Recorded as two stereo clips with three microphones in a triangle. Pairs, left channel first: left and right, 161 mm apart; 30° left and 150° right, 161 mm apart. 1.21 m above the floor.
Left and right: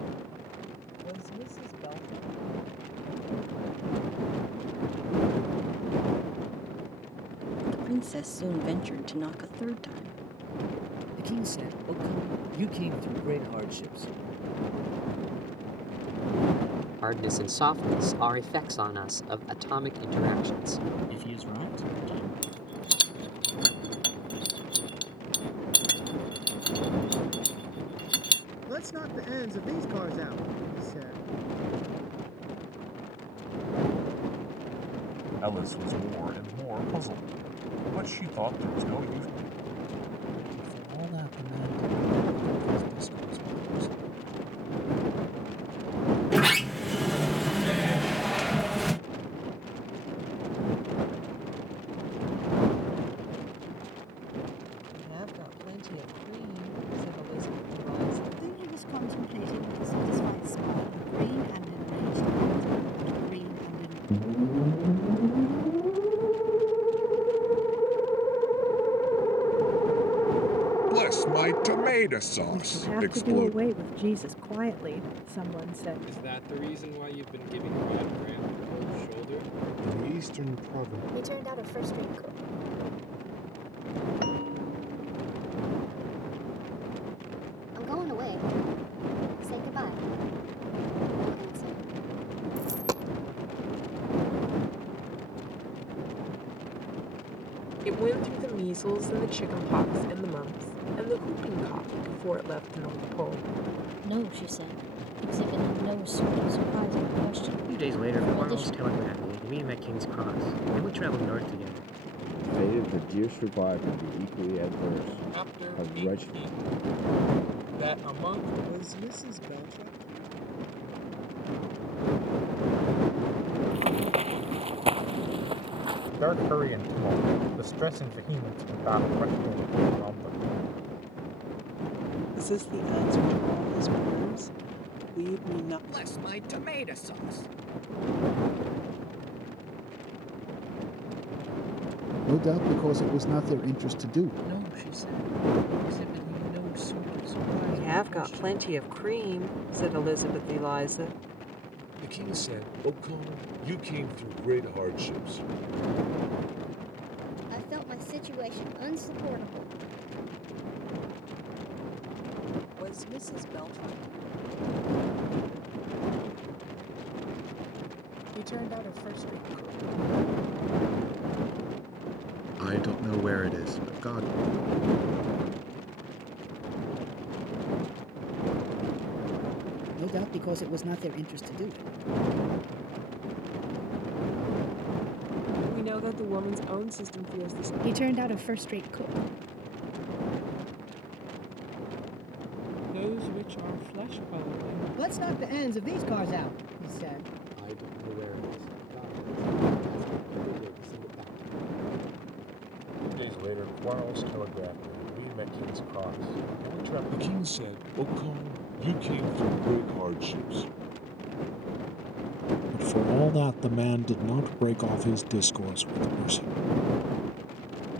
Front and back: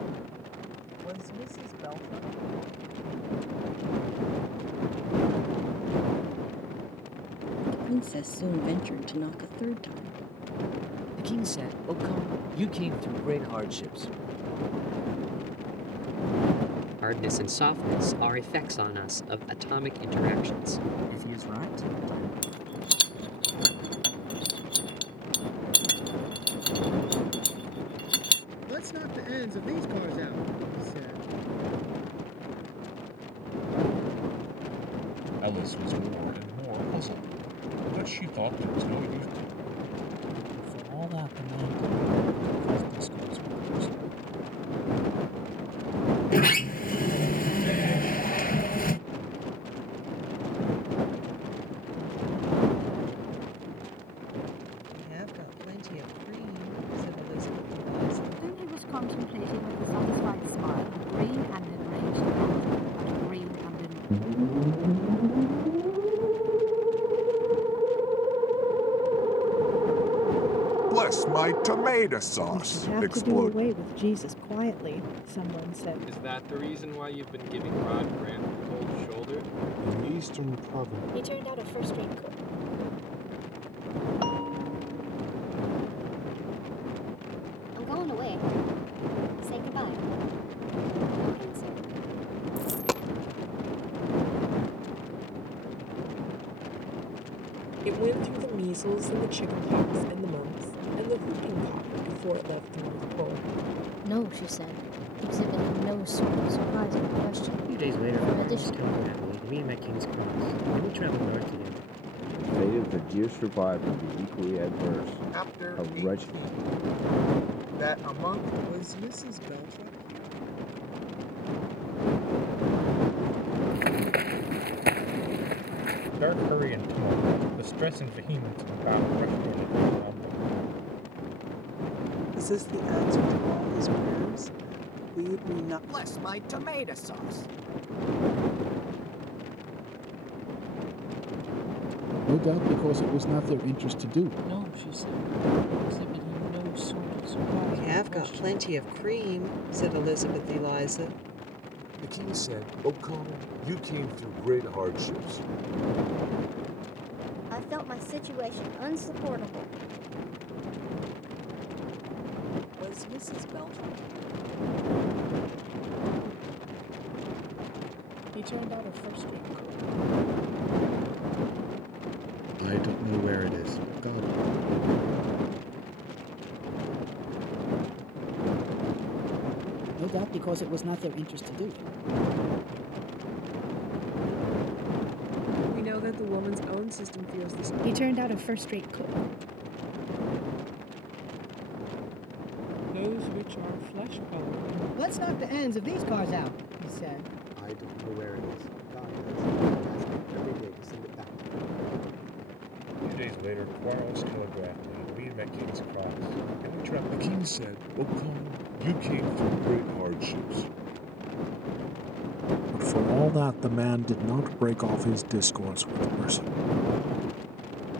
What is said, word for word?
Was Missus Belton? The princess soon ventured to knock a third time. The king said, "Oh come, you came through great hardships." Hardness and softness are effects on us of atomic interactions. If he is right. Let's knock the ends of these cars out, he said. Alice was more and more puzzled, but she thought there was no use. For all that, the man did not these cars workers. Bless my tomato sauce! We have Explode. to do away with Jesus quietly, someone said. Is that the reason why you've been giving Rod Grant the cold shoulder? In the Eastern Province. He turned out a first-rate cook. I'm going away. Say goodbye. It went through the measles and the chickenpox and the mumps and the whooping cough before it left the North Pole. No, she said, exhibiting no sort of surprising question. A few days later, the farmer's telegraphed me to meet him at King's Cross, and we traveled north together. The fate of the dear survivor would be equally adverse. After a wretched that a monk was Missus Belton. Dark hurry and tumult, the stress and vehemence of the battle rushed over the rumble. Is this the answer to all his prayers? Leave me not. Bless my tomato sauce. No doubt because it was not their interest to do. No, she said. Exhibiting no sort of surprise. We have got plenty of cream, said Elizabeth Eliza. The king said, "O'Connell, you came through great hardships." I felt my situation unsupportable. Was Missus Belton? He turned out a first-rate cook. I don't know where it is, but God. No doubt because it was not their interest to do. We know that the woman's own system feels the same. He turned out a first-rate cook. Those which are flesh colored. Let's knock the ends of these cars out, he said. I don't know where it is. God has every day to send it back. A few days later, Quarles telegraphed me to meet him at King's Cross. And we traveled. The king said, "O'Connell, you came through great hardships." But for all that, the man did not break off his discourse with mercy.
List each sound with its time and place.
1.0 s a woman speaking: 135° left
7.6 s a woman speaking: straight ahead
11.2 s a man speaking: 65° right
17.0 s a man speaking: 155° right
21.1 s a man speaking: 140° left
22.4 s a rattle: 60° left
28.7 s a man speaking: 160° right
35.4 s a man speaking: 165° right
40.6 s a man speaking: 95° right
46.3 s a sliding door: straight ahead
54.9 s a woman speaking: 150° right
58.4 s a woman speaking: 130° left
64.1 s a whoosh: 155° left
70.9 s a man speaking: 100° left
72.5 s a woman speaking: 15° right
76.1 s a man speaking: 115° left
79.8 s a man speaking: 105° right
81.1 s a woman speaking: 25° right
84.2 s a bell: 95° right
87.8 s a woman speaking: 25° right
92.6 s a dropped coin: 60° right
97.8 s a woman speaking: 175° left
104.0 s a woman speaking: 40° right
107.7 s a man speaking: 175° right
112.3 s a man speaking: 100° left
115.3 s a man speaking: 40° right
118.7 s a woman speaking: 125° right
123.7 s running footsteps: 135° right; by 126.1 s 150° right
126.2 s a man speaking: 160° right
132.4 s a woman speaking: 140° left
135.9 s a man speaking: 95° left
142.3 s a man speaking: 145° right
144.4 s a woman speaking: 95° right
147.7 s a woman speaking: 170° right
152.0 s a man speaking: 80° right
157.5 s a woman speaking: 75° right
162.8 s a woman speaking: 150° left
168.3 s a woman speaking: 155° left
172.6 s a man speaking: straight behind
180.0 s a man speaking: 100° right
185.7 s a woman speaking: 145° right
187.8 s a woman speaking: 120° right
192.9 s a woman speaking: 125° right
195.0 s a man speaking: 60° left
197.6 s a man speaking: 40° right
203.0 s a man speaking: 150° right
207.1 s a man speaking: 140° right
212.7 s a man speaking: 135° left